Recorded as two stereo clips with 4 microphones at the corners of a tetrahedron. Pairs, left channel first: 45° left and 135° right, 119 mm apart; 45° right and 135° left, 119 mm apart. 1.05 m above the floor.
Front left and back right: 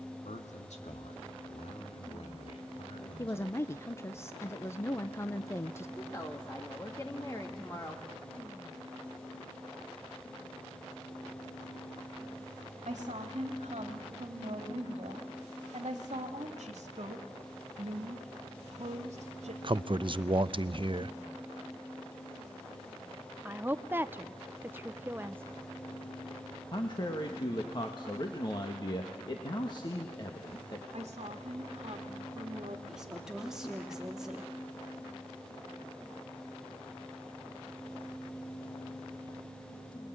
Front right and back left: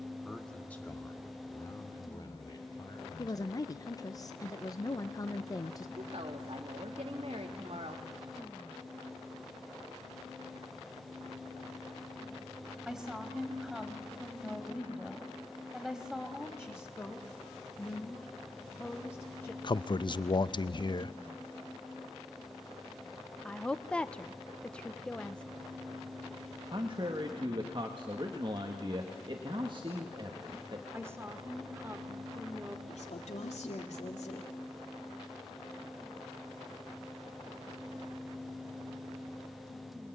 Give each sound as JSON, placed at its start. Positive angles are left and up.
{"t": 0.2, "sound": "a man speaking", "azimuth_deg": 45, "distance_m": 2.0}
{"t": 3.2, "sound": "a woman speaking", "azimuth_deg": -10, "distance_m": 0.6}
{"t": 6.0, "sound": "a woman speaking", "azimuth_deg": 110, "distance_m": 1.3}
{"t": 12.8, "sound": "a woman speaking", "azimuth_deg": -135, "distance_m": 2.0}
{"t": 16.6, "sound": "a woman speaking", "azimuth_deg": -115, "distance_m": 1.8}
{"t": 19.6, "sound": "a man speaking", "azimuth_deg": -90, "distance_m": 0.6}
{"t": 23.4, "sound": "a woman speaking", "azimuth_deg": -105, "distance_m": 0.7}
{"t": 26.7, "sound": "a man speaking", "azimuth_deg": 90, "distance_m": 1.6}
{"t": 30.9, "sound": "a woman speaking", "azimuth_deg": -155, "distance_m": 1.7}
{"t": 32.9, "sound": "a woman speaking", "azimuth_deg": -50, "distance_m": 3.0}